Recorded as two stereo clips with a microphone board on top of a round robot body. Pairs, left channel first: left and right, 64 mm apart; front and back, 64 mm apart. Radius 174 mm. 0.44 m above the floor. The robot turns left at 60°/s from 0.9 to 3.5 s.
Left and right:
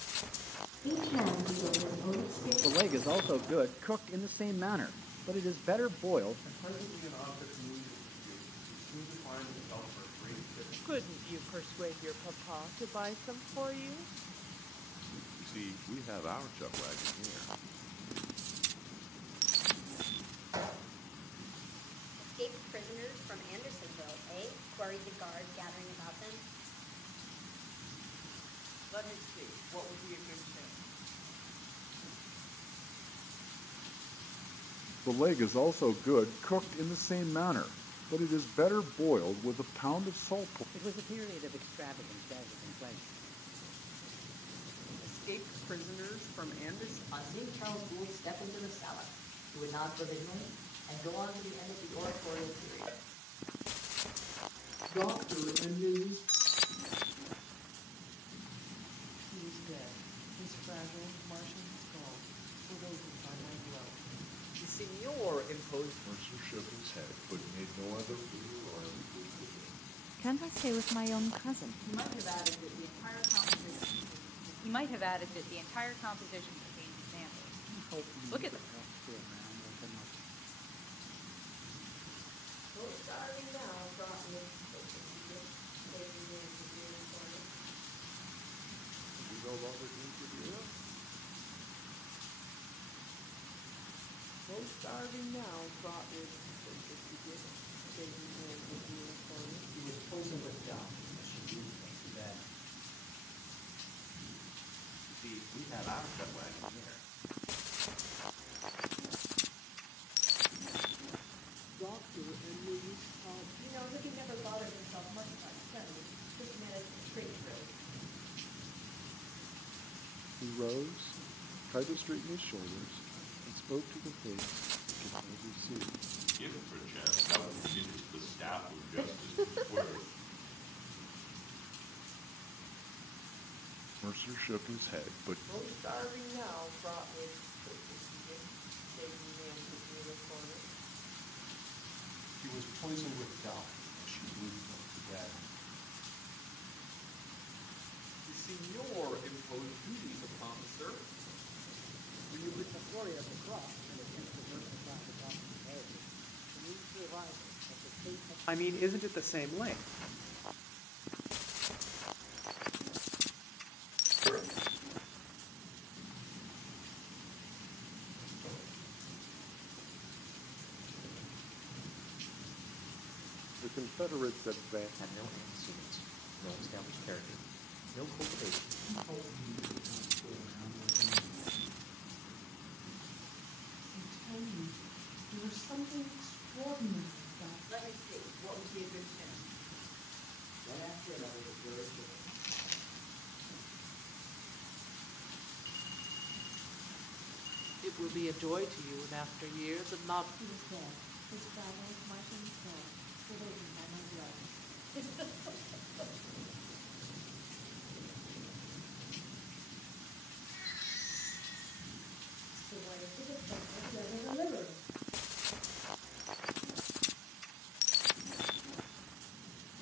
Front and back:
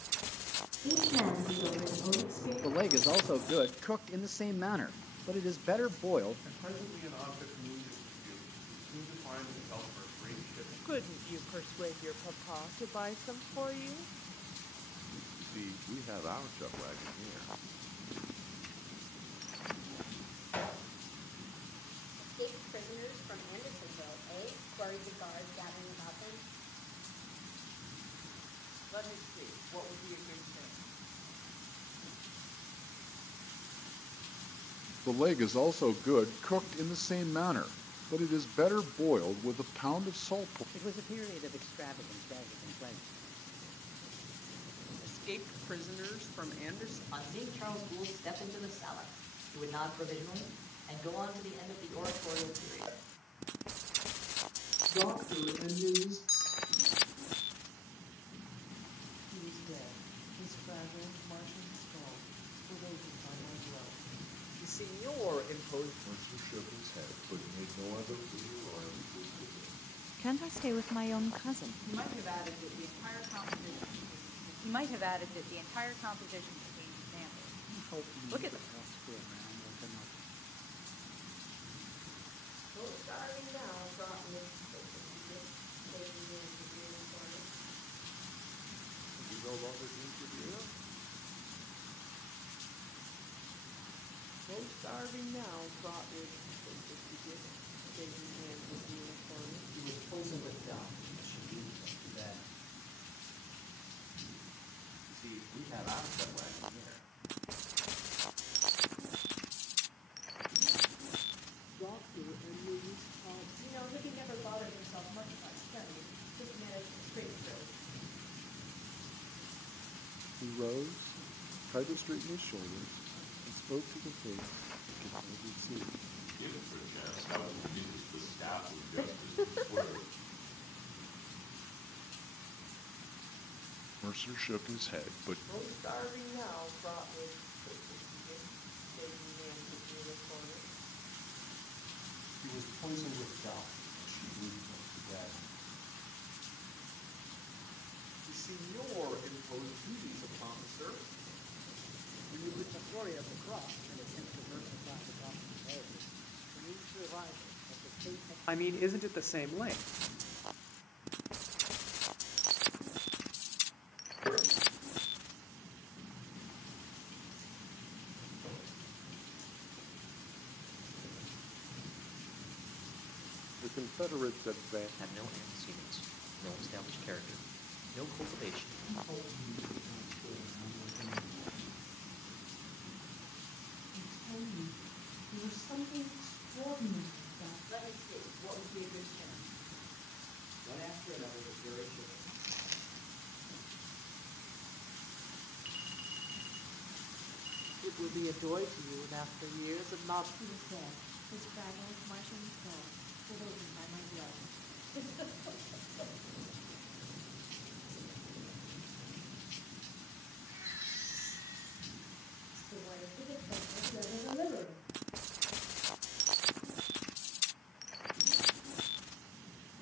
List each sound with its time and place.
0.8 s a woman speaking: 130° left, 4.5 m; by 2.5 s 35° left, 4.5 m
2.6 s a man speaking: 45° right, 0.8 m; by 6.3 s 95° right, 0.8 m
6.5 s a man speaking: 90° left, 4 m
10.8 s a woman speaking: 40° right, 0.8 m
15.4 s a man speaking: 170° left, 0.9 m
20.5 s a gunshot: 65° right, 3 m
22.2 s a woman speaking: 5° right, 2.5 m
28.9 s a woman speaking: 30° left, 3.5 m
35.1 s a man speaking: 85° left, 0.8 m
40.7 s a man speaking: 55° right, 0.9 m
45.0 s a woman speaking: 85° left, 1.6 m
47.1 s a man speaking: 80° left, 6.5 m
52.9 s a cowbell: 160° right, 1.4 m
54.9 s a woman speaking: 30° left, 7 m
56.3 s a bell: 25° left, 3.5 m
59.3 s a woman speaking: 10° left, 3.5 m
64.6 s a man speaking: 35° left, 2 m
66.0 s a man speaking: 165° right, 2.5 m
68.3 s a man speaking: 75° right, 7.5 m
70.2 s a woman speaking: 65° left, 0.8 m
71.8 s a woman speaking: 115° left, 5.5 m
74.6 s a woman speaking: 150° left, 1.5 m
77.7 s a man speaking: 65° right, 1.4 m
82.7 s a woman speaking: 60° left, 9 m
89.2 s a man speaking: 65° right, 2 m
94.5 s a woman speaking: 105° left, 1.6 m
99.7 s a man speaking: 45° left, 6.5 m
105.1 s a man speaking: 140° left, 5 m
111.7 s a woman speaking: 5° left, 1.5 m
113.6 s a woman speaking: 40° right, 4.5 m
120.4 s a man speaking: 145° right, 1.0 m
126.4 s a man speaking: 15° left, 5.5 m
129.0 s a giggle: 55° right, 0.5 m
134.0 s a man speaking: 75° right, 1.0 m
135.5 s a woman speaking: 35° right, 4 m
142.4 s a man speaking: 10° left, 4 m
148.3 s a man speaking: 145° left, 4.5 m
152.7 s a man speaking: 85° right, 2.5 m
158.5 s a man speaking: 40° left, 1.3 m
164.2 s knocking: 65° right, 7 m
168.4 s a thud: 65° left, 9 m
173.6 s a man speaking: 130° right, 1.1 m
175.0 s a man speaking: 85° left, 3 m
178.8 s a man speaking: 5° left, 6.5 m
183.9 s a woman speaking: straight ahead, 3.5 m
187.7 s a woman speaking: 15° right, 9 m
190.7 s a man speaking: 65° left, 9 m
192.3 s crumpling: 135° left, 2.5 m
195.7 s a clink: 110° left, 3 m
197.8 s a woman speaking: 170° right, 2 m
200.4 s a woman speaking: 85° right, 4.5 m
204.9 s a giggle: 5° right, 4.5 m
210.5 s a baby crying: 125° left, 6 m
212.7 s a woman speaking: 40° left, 4.5 m